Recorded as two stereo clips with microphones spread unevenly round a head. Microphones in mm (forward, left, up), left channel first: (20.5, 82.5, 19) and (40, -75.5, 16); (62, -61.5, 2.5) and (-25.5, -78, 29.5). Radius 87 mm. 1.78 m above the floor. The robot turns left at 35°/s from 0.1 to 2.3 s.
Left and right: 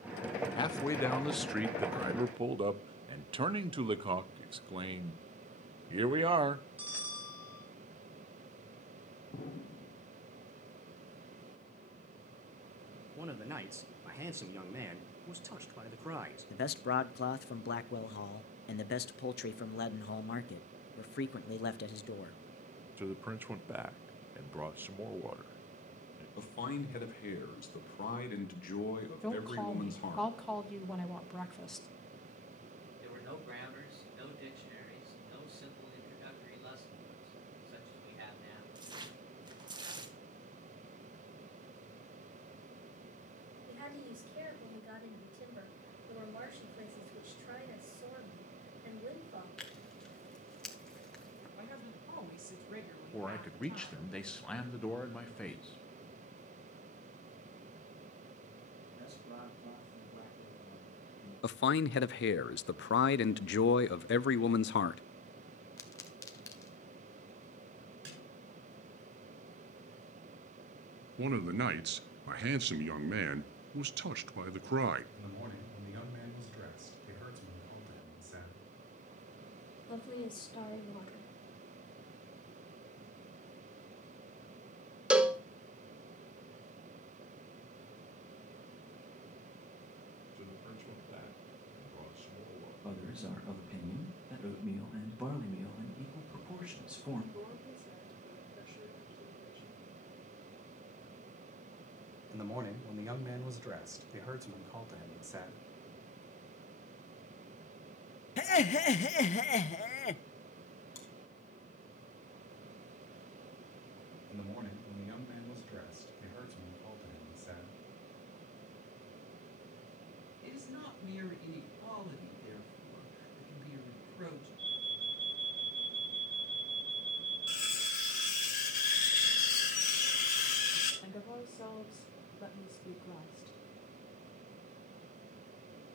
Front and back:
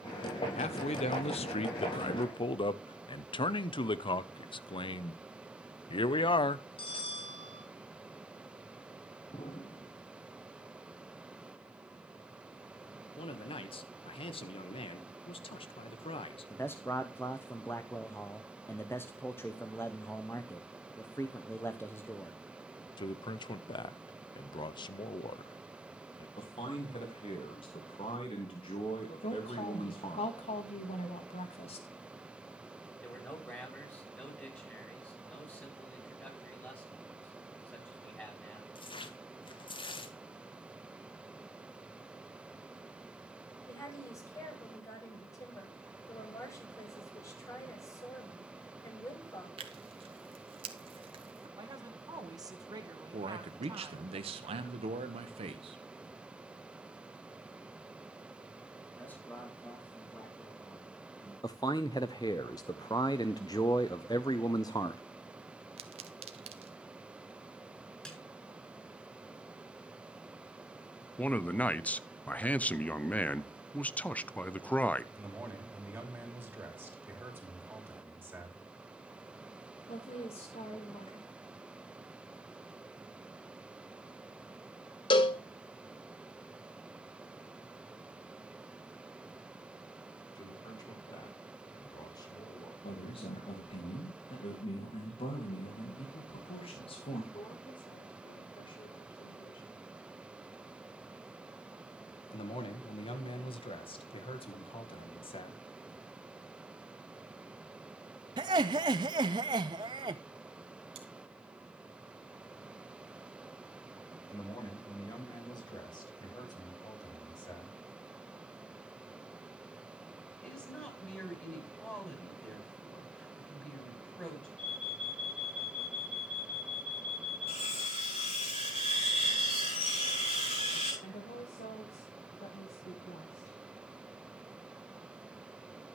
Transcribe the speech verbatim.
Halfway down the street, the driver pulled up and, turning to Lecoq, exclaimed, "Here we are." One of the knights, a handsome young man, was touched by the cries. The best broadcloth from Blackwell Hall and the best poultry from Leadenhall Market were frequently left at his door. So the prince went back and brought some more water. A fine head of hares, the pride and joy of Don't every woman's heart. I'll call you when I want breakfast. There were no grammars, no dictionaries, no simple introductory lessons, such as we have now. We had to use care when we got into timber. There were marshy places which tried us sorely, and windfall. My husband always sits regularly. Before I could reach them, they slammed the door in my face. A fine head of hair is the pride and joy of every woman's heart. One of the knights, a handsome young man, was touched by the cry. In the morning, when the young man was dressed, the herdsman called to him and said, "Lovely is starry water." Others are of opinion that oatmeal and barley meal in equal proportions form. In the morning, when the young man was dressed, the herdsman called to him and said, In the morning, when the young man was dressed, the herdsman called to him and said, "It is not mere inequality, therefore, that can be a reproach." And of all souls, let me speak last.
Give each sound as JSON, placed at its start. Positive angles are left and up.
{"t": 0.6, "sound": "a man speaking", "azimuth_deg": 35, "distance_m": 0.7}
{"t": 6.8, "sound": "a bell", "azimuth_deg": -5, "distance_m": 6.0}
{"t": 9.3, "sound": "an explosion", "azimuth_deg": 65, "distance_m": 0.8}
{"t": 13.2, "sound": "a man speaking", "azimuth_deg": -10, "distance_m": 1.3}
{"t": 16.5, "sound": "a man speaking", "azimuth_deg": 95, "distance_m": 0.7}
{"t": 23.0, "sound": "a man speaking", "azimuth_deg": -10, "distance_m": 0.5}
{"t": 26.4, "sound": "a man speaking", "azimuth_deg": 65, "distance_m": 2.0}
{"t": 29.2, "sound": "a woman speaking", "azimuth_deg": 10, "distance_m": 1.9}
{"t": 33.0, "sound": "a man speaking", "azimuth_deg": -60, "distance_m": 9.0}
{"t": 38.8, "sound": "tearing paper", "azimuth_deg": -20, "distance_m": 1.3}
{"t": 43.7, "sound": "a woman speaking", "azimuth_deg": -45, "distance_m": 9.5}
{"t": 49.6, "sound": "tearing paper", "azimuth_deg": -175, "distance_m": 1.2}
{"t": 51.6, "sound": "a woman speaking", "azimuth_deg": -130, "distance_m": 1.8}
{"t": 53.1, "sound": "a man speaking", "azimuth_deg": 180, "distance_m": 1.2}
{"t": 58.9, "sound": "a man speaking", "azimuth_deg": -60, "distance_m": 3.5}
{"t": 61.4, "sound": "a man speaking", "azimuth_deg": 85, "distance_m": 0.6}
{"t": 65.8, "sound": "a pop", "azimuth_deg": 170, "distance_m": 0.9}
{"t": 68.0, "sound": "a snare drum", "azimuth_deg": -75, "distance_m": 7.5}
{"t": 71.2, "sound": "a man speaking", "azimuth_deg": -70, "distance_m": 0.7}
{"t": 75.1, "sound": "a man speaking", "azimuth_deg": -110, "distance_m": 3.0}
{"t": 79.9, "sound": "a woman speaking", "azimuth_deg": 35, "distance_m": 4.5}
{"t": 85.1, "sound": "a cowbell", "azimuth_deg": 0, "distance_m": 1.0}
{"t": 90.3, "sound": "a man speaking", "azimuth_deg": -35, "distance_m": 6.0}
{"t": 92.8, "sound": "a man speaking", "azimuth_deg": 0, "distance_m": 2.5}
{"t": 97.3, "sound": "a woman speaking", "azimuth_deg": -20, "distance_m": 6.0}
{"t": 102.3, "sound": "a man speaking", "azimuth_deg": -10, "distance_m": 1.7}
{"t": 108.4, "sound": "laughter", "azimuth_deg": 150, "distance_m": 0.5}
{"t": 111.0, "sound": "chewing", "azimuth_deg": 170, "distance_m": 1.7}
{"t": 114.3, "sound": "a man speaking", "azimuth_deg": -35, "distance_m": 7.5}
{"t": 120.4, "sound": "a woman speaking", "azimuth_deg": -70, "distance_m": 8.0}
{"t": 124.6, "sound": "an alarm", "azimuth_deg": -65, "distance_m": 9.0}
{"t": 127.5, "sound": "cutlery clinking", "azimuth_deg": 65, "distance_m": 4.5}
{"t": 131.0, "sound": "a woman speaking", "azimuth_deg": 35, "distance_m": 1.2}